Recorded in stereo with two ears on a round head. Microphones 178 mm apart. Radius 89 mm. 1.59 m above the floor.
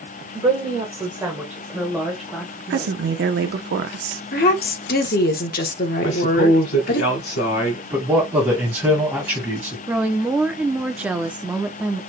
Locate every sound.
0.3 s a woman speaking: 25° right (ahead or behind), 1.0 m; by 3.1 s 5° left (ahead or behind), 2 m
2.7 s a woman speaking: 55° right (ahead or behind), 0.7 m
4.3 s a woman speaking: 50° left (ahead or behind), 1.0 m
6.0 s a man speaking: 75° left (ahead or behind), 1.7 m
7.9 s a man speaking: 10° right (ahead or behind), 2 m
9.9 s a woman speaking: 5° right (ahead or behind), 0.6 m